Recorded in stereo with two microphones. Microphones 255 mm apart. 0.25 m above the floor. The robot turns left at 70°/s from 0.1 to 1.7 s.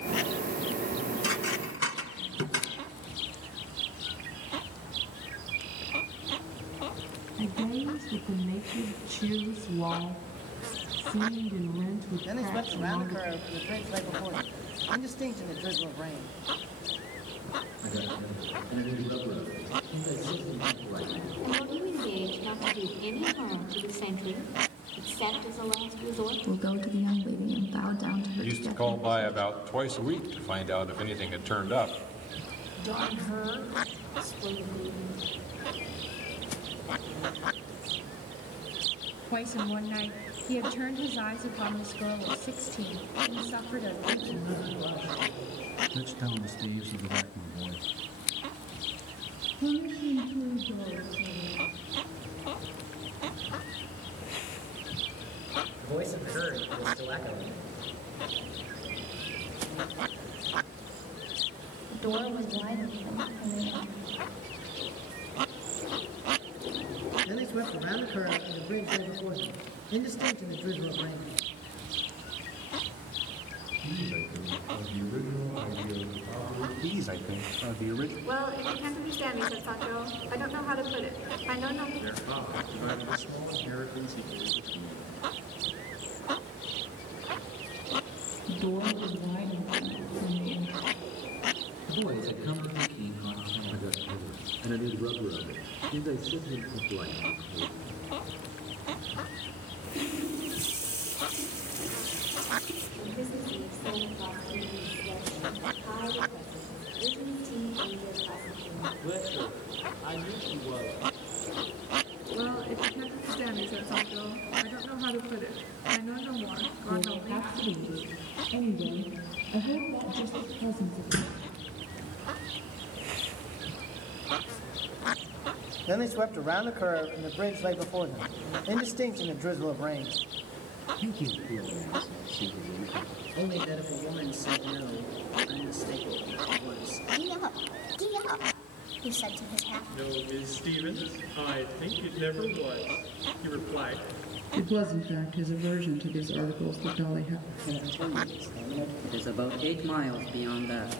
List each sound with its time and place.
0.9 s dishes clattering: 35° left (ahead or behind), 1.5 m; by 2.7 s 65° left (ahead or behind), 1.5 m
7.4 s a woman speaking: 10° right (ahead or behind), 1.6 m
12.2 s a man speaking: centre (ahead or behind), 1.3 m
17.8 s a man speaking: 65° left (ahead or behind), 9 m
21.4 s a woman speaking: 20° left (ahead or behind), 2.5 m
26.5 s a woman speaking: 20° left (ahead or behind), 2 m
28.4 s a man speaking: centre (ahead or behind), 1.2 m
32.8 s a woman speaking: 15° right (ahead or behind), 1.6 m
39.3 s a woman speaking: 35° left (ahead or behind), 1.9 m
44.1 s a man speaking: 60° left (ahead or behind), 8 m
45.9 s a man speaking: 10° right (ahead or behind), 1.7 m
49.6 s a woman speaking: 20° left (ahead or behind), 3.5 m
55.8 s a man speaking: 10° right (ahead or behind), 3.5 m
61.9 s a woman speaking: 10° right (ahead or behind), 1.6 m
67.3 s a man speaking: 70° left (ahead or behind), 4 m
73.8 s a man speaking: 10° right (ahead or behind), 4.5 m
76.8 s a man speaking: 15° right (ahead or behind), 1.0 m
78.3 s a woman speaking: 10° right (ahead or behind), 3 m
82.0 s a man speaking: 70° left (ahead or behind), 3.5 m
88.5 s a woman speaking: 30° left (ahead or behind), 2 m
91.9 s a man speaking: 75° left (ahead or behind), 7 m
93.7 s a man speaking: centre (ahead or behind), 2.5 m
99.8 s a running tap: 10° left (ahead or behind), 4.5 m
103.0 s a woman speaking: centre (ahead or behind), 7 m
109.0 s a man speaking: 20° left (ahead or behind), 2 m
112.3 s a woman speaking: 65° left (ahead or behind), 3.5 m
116.9 s a woman speaking: 75° left (ahead or behind), 6 m
121.1 s a door slam: 55° left (ahead or behind), 2.5 m
125.9 s a man speaking: 10° right (ahead or behind), 1.0 m
131.0 s a man speaking: 15° left (ahead or behind), 4.5 m
133.3 s a man speaking: 60° left (ahead or behind), 3.5 m
137.1 s a woman speaking: 15° left (ahead or behind), 1.4 m
139.9 s a woman speaking: 60° left (ahead or behind), 4 m
144.6 s a woman speaking: 30° right (ahead or behind), 3 m
147.5 s a man speaking: 15° left (ahead or behind), 5.5 m
149.0 s a man speaking: 10° left (ahead or behind), 2.5 m